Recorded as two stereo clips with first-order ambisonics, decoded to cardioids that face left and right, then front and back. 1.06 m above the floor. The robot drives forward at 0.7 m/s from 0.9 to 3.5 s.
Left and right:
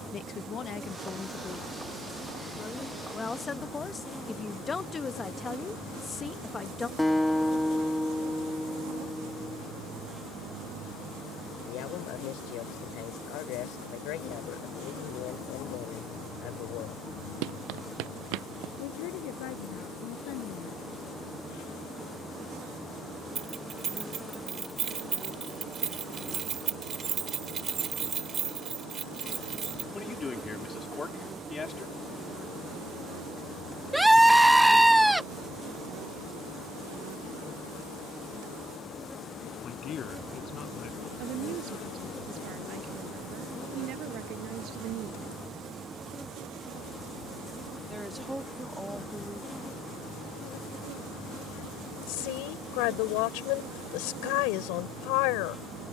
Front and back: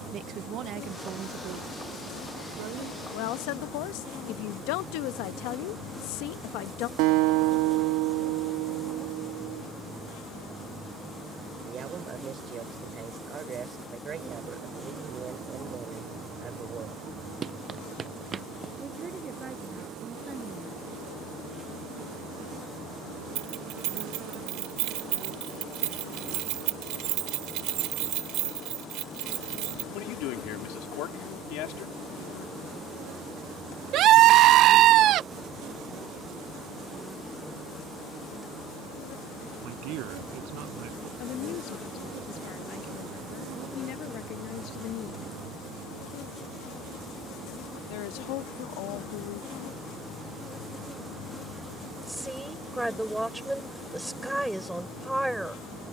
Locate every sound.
0.1 s a woman speaking: 140° left; by 3.0 s 165° left
3.1 s a woman speaking: 10° left; by 6.9 s 15° left
7.0 s a guitar: 175° left
11.7 s a man speaking: 115° left
17.4 s running footsteps: 115° right; by 18.7 s 105° right
18.8 s a woman speaking: 110° left
23.4 s keys jangling: 150° right
29.9 s a man speaking: 20° left
33.9 s a scream: 175° right
39.6 s a man speaking: 150° left
41.2 s a woman speaking: 45° right
47.9 s a woman speaking: 5° right
52.1 s a woman speaking: 90° left